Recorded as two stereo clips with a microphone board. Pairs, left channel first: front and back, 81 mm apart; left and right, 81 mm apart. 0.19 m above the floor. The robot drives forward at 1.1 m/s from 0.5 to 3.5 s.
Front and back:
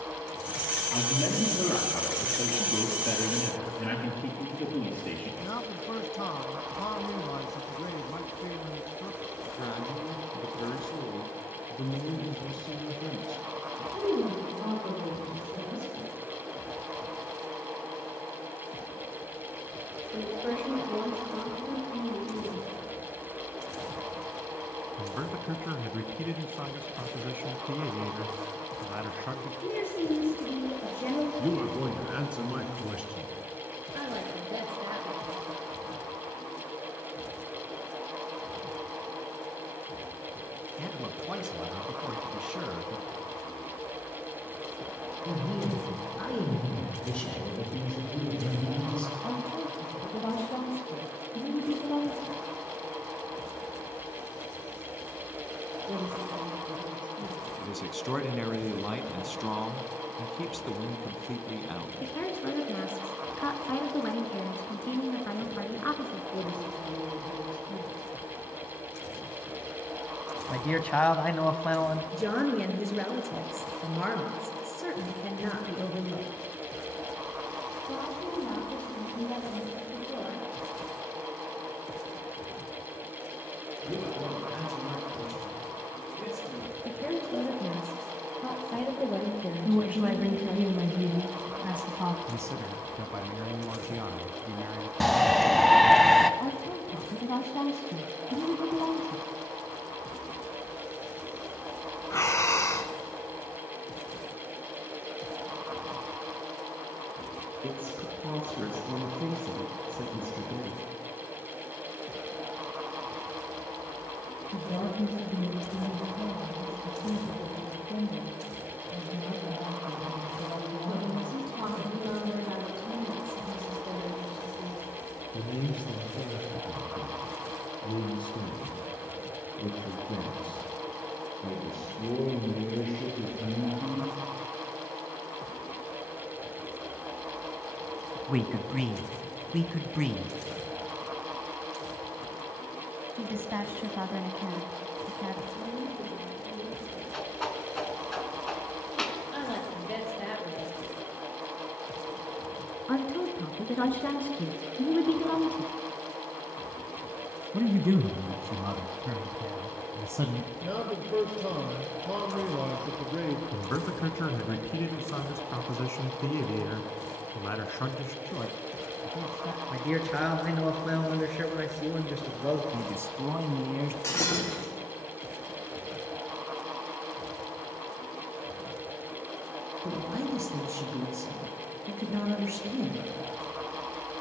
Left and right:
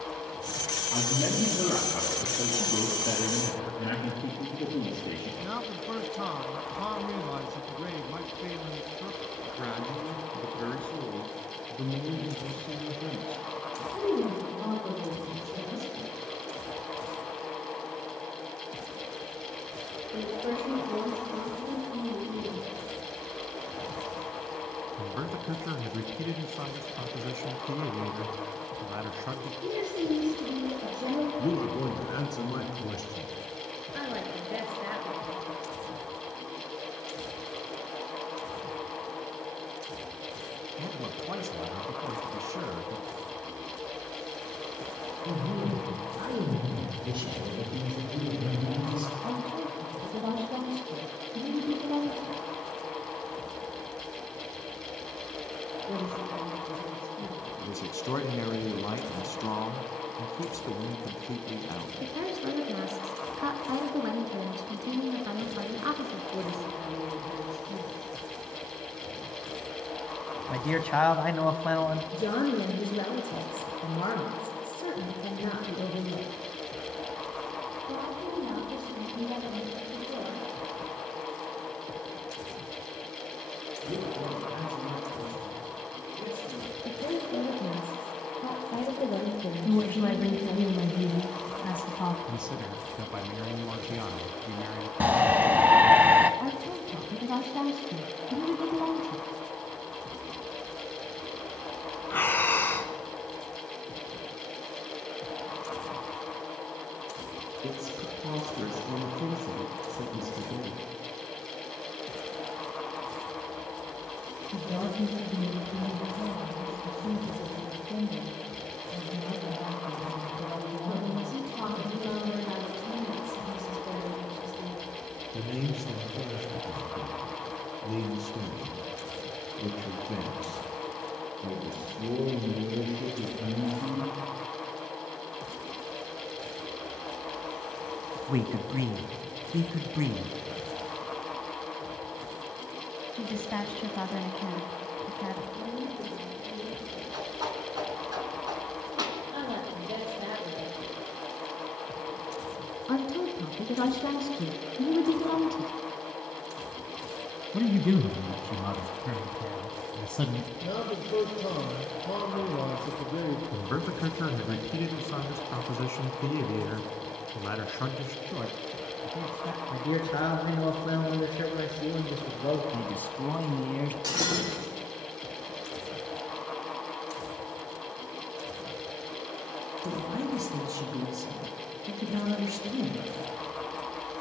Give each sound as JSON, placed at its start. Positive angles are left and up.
{"t": 0.9, "sound": "a man speaking", "azimuth_deg": 40, "distance_m": 6.0}
{"t": 5.4, "sound": "a man speaking", "azimuth_deg": -5, "distance_m": 1.3}
{"t": 9.5, "sound": "a man speaking", "azimuth_deg": 20, "distance_m": 2.5}
{"t": 13.9, "sound": "a woman speaking", "azimuth_deg": 180, "distance_m": 9.0}
{"t": 20.1, "sound": "a woman speaking", "azimuth_deg": -105, "distance_m": 9.5}
{"t": 25.0, "sound": "a man speaking", "azimuth_deg": -120, "distance_m": 1.3}
{"t": 29.6, "sound": "a woman speaking", "azimuth_deg": -60, "distance_m": 4.5}
{"t": 31.4, "sound": "a man speaking", "azimuth_deg": 105, "distance_m": 2.5}
{"t": 33.9, "sound": "a woman speaking", "azimuth_deg": -155, "distance_m": 3.5}
{"t": 40.8, "sound": "a man speaking", "azimuth_deg": -105, "distance_m": 1.9}
{"t": 45.2, "sound": "a man speaking", "azimuth_deg": -75, "distance_m": 7.0}
{"t": 49.2, "sound": "a woman speaking", "azimuth_deg": -60, "distance_m": 5.5}
{"t": 55.9, "sound": "a woman speaking", "azimuth_deg": 170, "distance_m": 4.0}
{"t": 57.6, "sound": "a man speaking", "azimuth_deg": 90, "distance_m": 1.6}
{"t": 62.0, "sound": "a woman speaking", "azimuth_deg": -60, "distance_m": 2.5}
{"t": 66.3, "sound": "a woman speaking", "azimuth_deg": 0, "distance_m": 3.5}
{"t": 70.5, "sound": "a man speaking", "azimuth_deg": 45, "distance_m": 1.0}
{"t": 72.1, "sound": "a woman speaking", "azimuth_deg": 90, "distance_m": 3.5}
{"t": 77.9, "sound": "a woman speaking", "azimuth_deg": -75, "distance_m": 7.0}
{"t": 83.8, "sound": "a man speaking", "azimuth_deg": -95, "distance_m": 8.5}
{"t": 86.8, "sound": "a woman speaking", "azimuth_deg": 80, "distance_m": 3.5}
{"t": 89.7, "sound": "a woman speaking", "azimuth_deg": 130, "distance_m": 1.8}
{"t": 92.2, "sound": "a man speaking", "azimuth_deg": -160, "distance_m": 1.5}
{"t": 95.0, "sound": "a shout", "azimuth_deg": -85, "distance_m": 1.0}
{"t": 96.4, "sound": "a woman speaking", "azimuth_deg": -15, "distance_m": 1.7}
{"t": 102.1, "sound": "breathing", "azimuth_deg": 35, "distance_m": 1.5}
{"t": 107.6, "sound": "a woman speaking", "azimuth_deg": -120, "distance_m": 3.0}
{"t": 114.5, "sound": "a woman speaking", "azimuth_deg": 40, "distance_m": 5.0}
{"t": 120.9, "sound": "a woman speaking", "azimuth_deg": -170, "distance_m": 7.0}
{"t": 125.3, "sound": "a man speaking", "azimuth_deg": 5, "distance_m": 4.0}
{"t": 131.4, "sound": "a man speaking", "azimuth_deg": -85, "distance_m": 4.0}
{"t": 138.3, "sound": "a man speaking", "azimuth_deg": -100, "distance_m": 1.4}
{"t": 143.2, "sound": "a woman speaking", "azimuth_deg": 150, "distance_m": 1.6}
{"t": 145.5, "sound": "a woman speaking", "azimuth_deg": 175, "distance_m": 7.5}
{"t": 147.1, "sound": "a whoosh", "azimuth_deg": -85, "distance_m": 2.5}
{"t": 149.3, "sound": "a woman speaking", "azimuth_deg": -85, "distance_m": 5.0}
{"t": 152.9, "sound": "a woman speaking", "azimuth_deg": 65, "distance_m": 2.5}
{"t": 157.5, "sound": "a man speaking", "azimuth_deg": 160, "distance_m": 1.2}
{"t": 160.6, "sound": "a man speaking", "azimuth_deg": 105, "distance_m": 3.5}
{"t": 163.5, "sound": "a man speaking", "azimuth_deg": 45, "distance_m": 2.0}
{"t": 168.2, "sound": "a man speaking", "azimuth_deg": -30, "distance_m": 1.4}
{"t": 169.7, "sound": "a man speaking", "azimuth_deg": 90, "distance_m": 3.5}
{"t": 172.7, "sound": "a man speaking", "azimuth_deg": 145, "distance_m": 1.2}
{"t": 174.0, "sound": "breaking glass", "azimuth_deg": -55, "distance_m": 9.0}
{"t": 179.8, "sound": "a man speaking", "azimuth_deg": -130, "distance_m": 4.0}